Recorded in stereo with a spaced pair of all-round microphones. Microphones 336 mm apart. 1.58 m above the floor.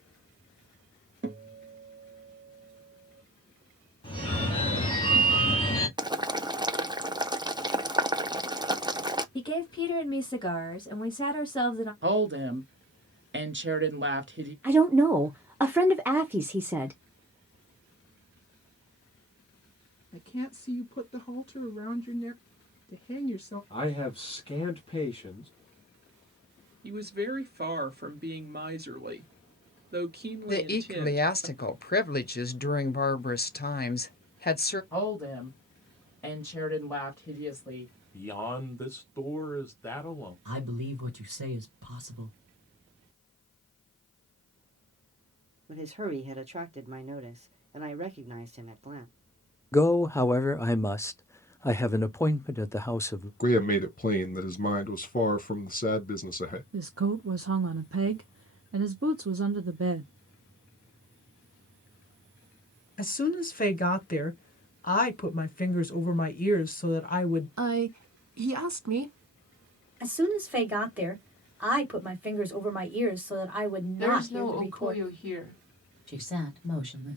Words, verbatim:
He gave Peter and me cigars, and we sat ourselves in a... Told him, and Sheridan laughed. He... I don't know. A friend of Affy's, he said. I can't see you put the halter around your neck to hang yourself. I have scant patience. He was very far from being miserly, though keenly The intent... ecclesiastical privileges during barbarous times had circled... Told him, and Sheridan laughed hideously. Beyond this door is that alone. I believe what you say is possible. But his hurry had attracted my notice, and I recognized him at glance. Go, however, I must. I have an appointment at the house of... Graham made it plain that his mind was far from the sad business ahead. His coat was hung on a peg, and his boots was under the bed. As soon as Fay got there, I put my fingers over my ears so that I would... I... He asked me. As soon as Fay got there, I put my fingers over my ears so that I would not There's hear no the report. Okoyo here. She sat motionless.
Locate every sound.
1.2 s a guitar: 35° right (ahead or behind), 0.9 m
4.0 s a phone ringing: 15° left (ahead or behind), 2.0 m
6.0 s boiling: 15° right (ahead or behind), 0.5 m
9.3 s a woman speaking: 15° left (ahead or behind), 2 m
12.0 s a woman speaking: 35° right (ahead or behind), 0.9 m
14.6 s a woman speaking: 5° right (ahead or behind), 0.6 m
20.1 s a woman speaking: 15° left (ahead or behind), 2.5 m
23.7 s a man speaking: 15° left (ahead or behind), 1.9 m
26.8 s a woman speaking: 30° right (ahead or behind), 1.1 m
30.5 s a woman speaking: 30° left (ahead or behind), 0.7 m
34.9 s a woman speaking: 5° left (ahead or behind), 2.5 m
38.1 s a man speaking: 5° left (ahead or behind), 1.4 m
40.5 s a man speaking: 70° right (ahead or behind), 1.2 m
45.7 s a man speaking: 20° right (ahead or behind), 0.9 m
49.7 s a man speaking: 10° left (ahead or behind), 0.5 m
53.4 s a man speaking: 25° left (ahead or behind), 1.2 m
56.7 s a woman speaking: 45° right (ahead or behind), 0.6 m
63.0 s a woman speaking: 25° left (ahead or behind), 1.0 m
67.6 s a woman speaking: 60° right (ahead or behind), 0.7 m
70.0 s a woman speaking: 5° right (ahead or behind), 2 m
74.0 s a woman speaking: 5° left (ahead or behind), 3 m
76.1 s a woman speaking: centre (ahead or behind), 2.5 m